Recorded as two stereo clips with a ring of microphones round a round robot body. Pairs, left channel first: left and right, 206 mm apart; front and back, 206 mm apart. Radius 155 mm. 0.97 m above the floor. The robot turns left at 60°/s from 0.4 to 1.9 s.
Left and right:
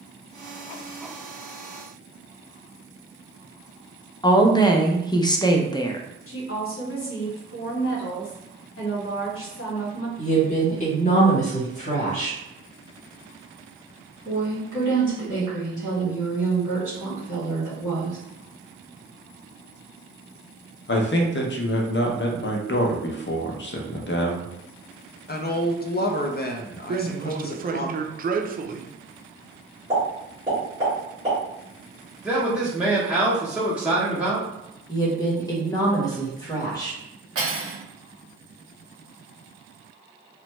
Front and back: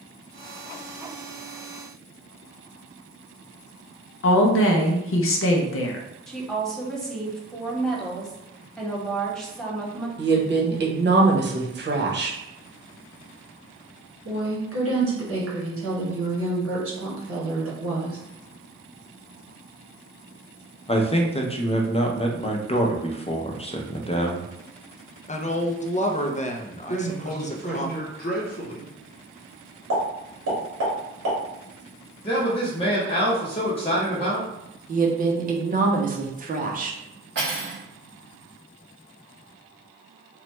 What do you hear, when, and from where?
4.2 s a woman speaking: 15° left, 0.5 m
6.3 s a woman speaking: 85° left, 1.3 m
10.2 s a woman speaking: 150° left, 0.9 m
14.2 s a woman speaking: 165° right, 1.8 m
20.9 s a man speaking: 60° left, 0.7 m
25.3 s a woman speaking: 55° left, 0.5 m
26.9 s a man speaking: 45° right, 0.6 m
29.9 s a pop: 160° right, 1.3 m
32.2 s a man speaking: 10° right, 0.8 m
34.9 s a woman speaking: 155° left, 0.7 m
37.4 s cutlery clinking: 125° right, 1.2 m